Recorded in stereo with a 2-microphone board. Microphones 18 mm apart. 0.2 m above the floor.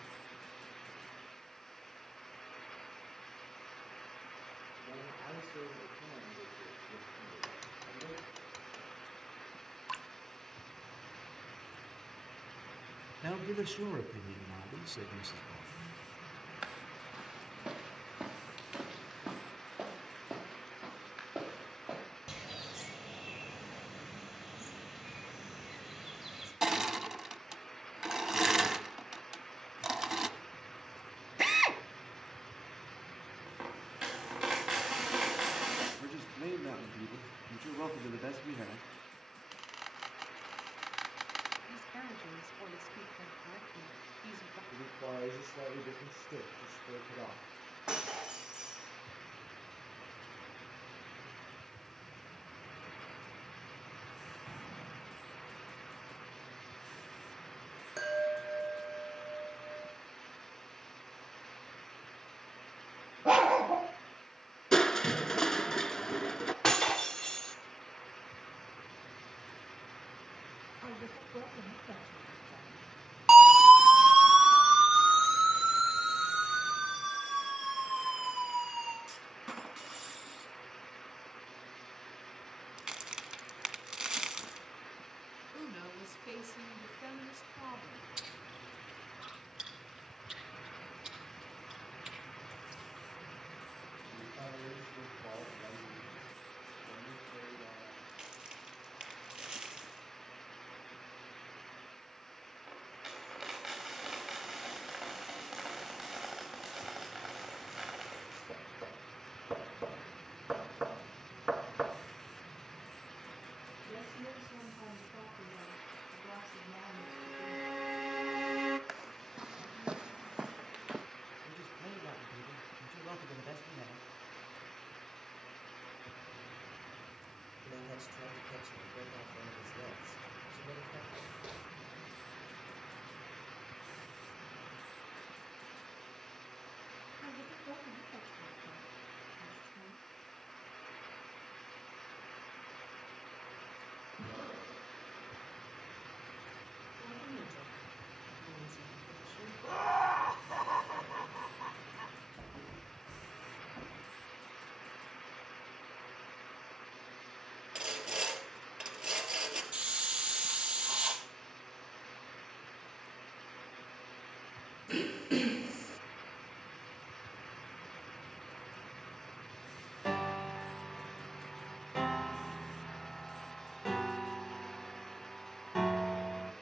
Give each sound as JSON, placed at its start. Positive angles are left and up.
{"t": 4.8, "sound": "a man speaking", "side_deg": -80, "distance_m": 8.0}
{"t": 7.2, "sound": "a crack", "side_deg": -15, "distance_m": 1.7}
{"t": 9.9, "sound": "dripping", "side_deg": 10, "distance_m": 0.6}
{"t": 13.2, "sound": "a man speaking", "side_deg": 0, "distance_m": 1.0}
{"t": 16.6, "sound": "footsteps", "side_deg": -60, "distance_m": 2.0}
{"t": 22.3, "sound": "a bird", "side_deg": -30, "distance_m": 6.0}
{"t": 26.6, "sound": "crushing", "side_deg": -30, "distance_m": 1.0}
{"t": 31.4, "sound": "a drill", "side_deg": -15, "distance_m": 0.6}
{"t": 33.5, "sound": "a dropped coin", "side_deg": -70, "distance_m": 6.5}
{"t": 36.0, "sound": "a man speaking", "side_deg": -15, "distance_m": 1.4}
{"t": 39.5, "sound": "a squeak", "side_deg": -5, "distance_m": 0.6}
{"t": 41.7, "sound": "a woman speaking", "side_deg": 10, "distance_m": 1.0}
{"t": 44.7, "sound": "a man speaking", "side_deg": -15, "distance_m": 5.5}
{"t": 47.9, "sound": "breaking glass", "side_deg": -60, "distance_m": 3.5}
{"t": 54.5, "sound": "an explosion", "side_deg": -20, "distance_m": 3.5}
{"t": 58.0, "sound": "a chime", "side_deg": -15, "distance_m": 4.0}
{"t": 63.2, "sound": "a dog barking", "side_deg": -60, "distance_m": 2.0}
{"t": 64.7, "sound": "crushing", "side_deg": 30, "distance_m": 0.7}
{"t": 66.6, "sound": "breaking glass", "side_deg": 25, "distance_m": 1.0}
{"t": 70.8, "sound": "a woman speaking", "side_deg": -60, "distance_m": 7.5}
{"t": 73.3, "sound": "a siren", "side_deg": -45, "distance_m": 2.5}
{"t": 79.1, "sound": "a clunk", "side_deg": -20, "distance_m": 2.0}
{"t": 82.8, "sound": "a crack", "side_deg": -45, "distance_m": 1.5}
{"t": 85.5, "sound": "a woman speaking", "side_deg": -10, "distance_m": 2.0}
{"t": 88.2, "sound": "chewing", "side_deg": -45, "distance_m": 6.5}
{"t": 94.0, "sound": "a man speaking", "side_deg": -80, "distance_m": 8.5}
{"t": 98.1, "sound": "a crack", "side_deg": -65, "distance_m": 5.5}
{"t": 102.7, "sound": "a dropped coin", "side_deg": -30, "distance_m": 5.0}
{"t": 108.5, "sound": "knocking", "side_deg": -30, "distance_m": 2.0}
{"t": 113.8, "sound": "a woman speaking", "side_deg": -25, "distance_m": 8.0}
{"t": 117.0, "sound": "a violin", "side_deg": -20, "distance_m": 0.8}
{"t": 118.9, "sound": "footsteps", "side_deg": -20, "distance_m": 0.8}
{"t": 121.5, "sound": "a man speaking", "side_deg": 15, "distance_m": 1.4}
{"t": 127.7, "sound": "a man speaking", "side_deg": -30, "distance_m": 4.0}
{"t": 131.1, "sound": "writing", "side_deg": -85, "distance_m": 8.0}
{"t": 137.2, "sound": "a woman speaking", "side_deg": -70, "distance_m": 4.5}
{"t": 144.2, "sound": "breathing", "side_deg": -75, "distance_m": 8.5}
{"t": 147.0, "sound": "a woman speaking", "side_deg": -40, "distance_m": 5.5}
{"t": 149.6, "sound": "laughter", "side_deg": 20, "distance_m": 1.2}
{"t": 152.4, "sound": "a thud", "side_deg": -25, "distance_m": 4.0}
{"t": 157.8, "sound": "sawing", "side_deg": -55, "distance_m": 2.5}
{"t": 159.7, "sound": "a hiss", "side_deg": -85, "distance_m": 1.8}
{"t": 164.9, "sound": "throat clearing", "side_deg": 15, "distance_m": 0.5}
{"t": 170.1, "sound": "a piano", "side_deg": 0, "distance_m": 1.1}